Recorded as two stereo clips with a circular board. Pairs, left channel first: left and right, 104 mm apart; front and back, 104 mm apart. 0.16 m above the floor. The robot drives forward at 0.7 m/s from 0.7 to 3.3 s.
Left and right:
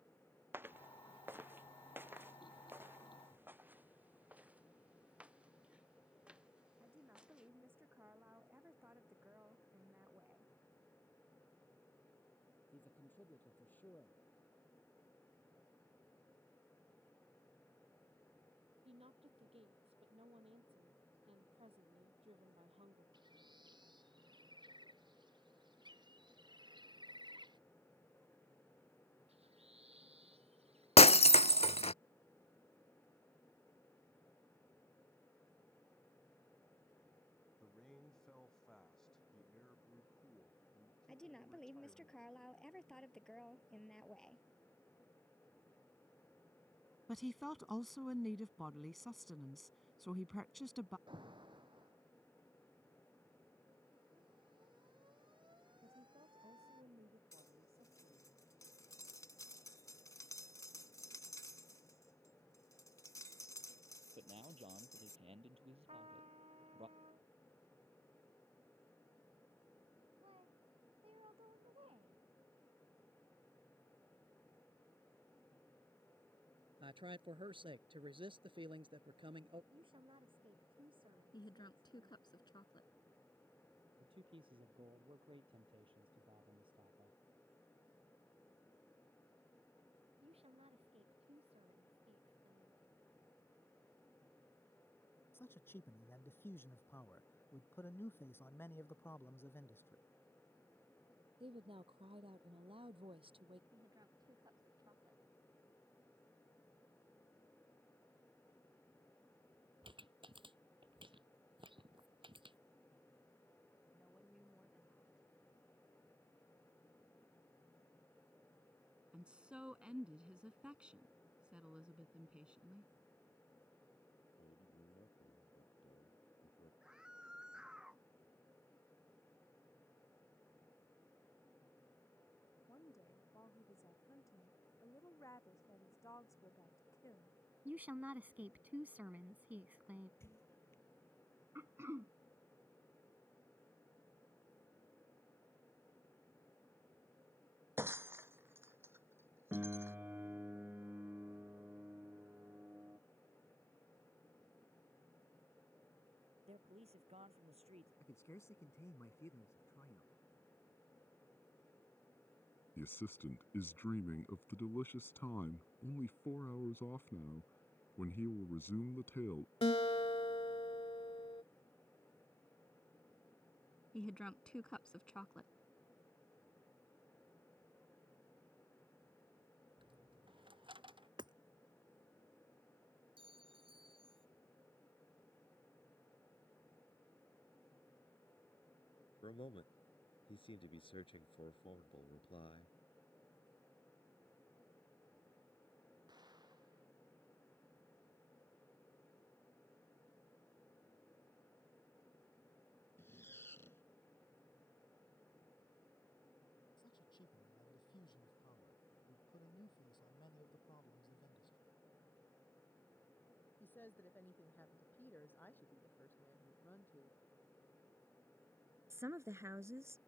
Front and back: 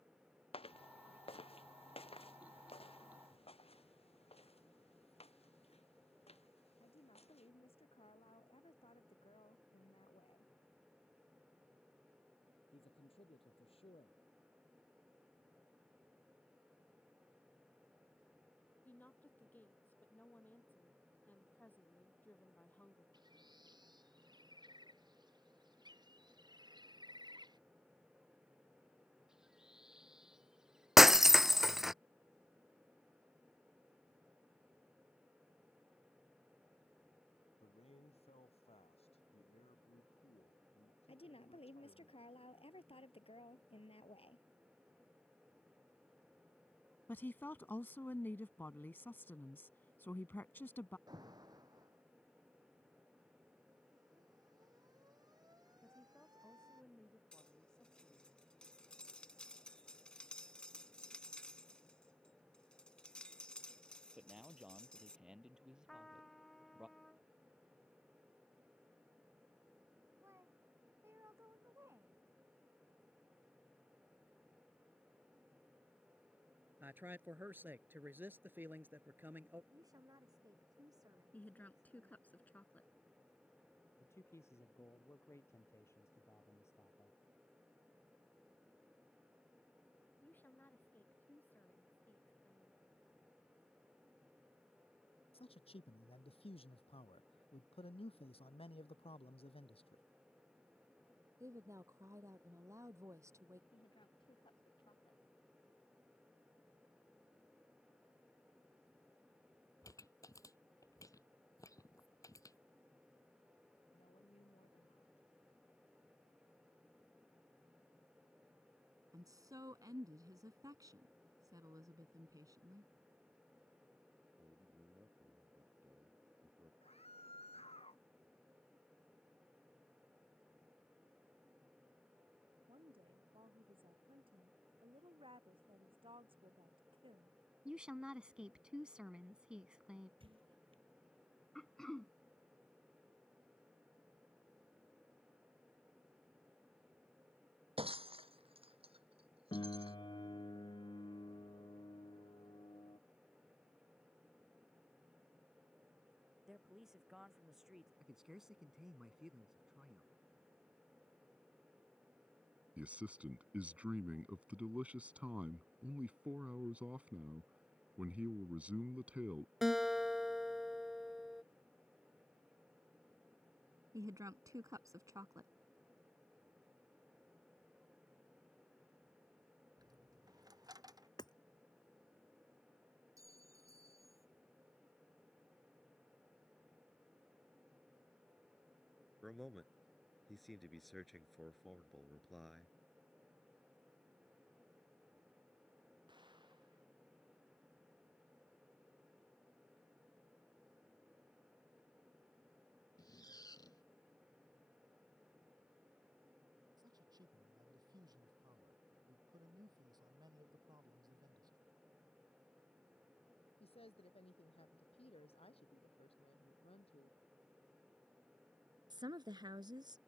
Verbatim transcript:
you not believe Mister Carlisle ever thought of the girl in that way? He's a contributor for sure. He knocked at the gates, but no one answered, and presently, driven by hunger, I do not believe Mister Carlisle ever thought of the girl in that way. But he felt also in need of bodily sustenance, so he purchased a bu- But he felt also in need of bodily sustenance. But now John put his hand into his pocket. Brought I tried for her sake to resist the feelings that were coming over. You shall not escape two sermons. He had drunk two cups of chocolate. The two pieces of gold were great temptations to Bob and Mustafa. You shall not escape two sermons. Such a cheapening and diffusion of power would put a new face on many of the problems of industry. David now cried out in a loud voice to wake me. He had drunk two cups of chocolate. No one knew more than that. And so ended his affection, said Elizabeth impatiently. One day, while he was out hunting, a little rabbit that his dogs were about to kill. You shall not escape two sermons, he exclaimed. The police have gone from the street. I could scarcely contain my feelings of triumph. The assistant is dreaming of the delicious time, only four hours off now, when he will resume the tale. He had drunk two cups of chocolate. For a moment, he seemed to be searching for a formidable reply. Such a cheapening and diffusion of power would put a new face on many of the problems of industry. He says that if anything happened to Peters, I should be the first man he'd run to. Some of the houses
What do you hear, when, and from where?
0.5 s footsteps: 20° right; by 7.5 s 10° right
6.8 s a woman speaking: 20° right
12.7 s a man speaking: 15° left
18.9 s a woman speaking: 75° right
23.1 s a bird: 135° right
29.3 s a bird: 95° right
31.0 s breaking glass: 95° left
37.6 s a man speaking: 5° left
41.1 s a woman speaking: 5° left
47.1 s a woman speaking: 5° left
51.1 s an alarm: 130° right
55.8 s a woman speaking: 80° right
57.3 s cutlery clinking: 75° left
64.2 s a man speaking: 95° right
65.9 s a trumpet: 85° right
70.2 s a woman speaking: 115° right
76.8 s a man speaking: 110° right
79.7 s a woman speaking: 125° right
81.3 s a woman speaking: 70° left
84.0 s a man speaking: 60° right
90.2 s a woman speaking: 70° right
95.3 s a man speaking: 20° left
101.4 s a woman speaking: 120° right
103.7 s a woman speaking: 40° right
109.8 s a pop: 55° right
113.9 s a woman speaking: straight ahead
119.1 s a woman speaking: 165° right
124.4 s a man speaking: 115° left
126.8 s a scream: 10° right
132.7 s a woman speaking: 150° left
137.7 s a woman speaking: 120° right
140.2 s a squeak: 155° left
141.6 s throat clearing: 80° right
147.8 s breaking glass: 160° right
149.5 s a piano: 25° right
156.5 s a man speaking: 95° right
158.0 s a man speaking: 100° left
162.8 s a man speaking: 125° left
169.6 s a guitar: 95° left
173.9 s a woman speaking: 165° left
179.8 s a dropped coin: 130° right
181.2 s hammering: 45° right
183.2 s a clink: 120° right
189.2 s a man speaking: 90° left
196.1 s an explosion: 140° right
203.0 s a squeak: 30° left
206.8 s a man speaking: 130° left
213.6 s a woman speaking: 20° left
218.9 s a woman speaking: 150° right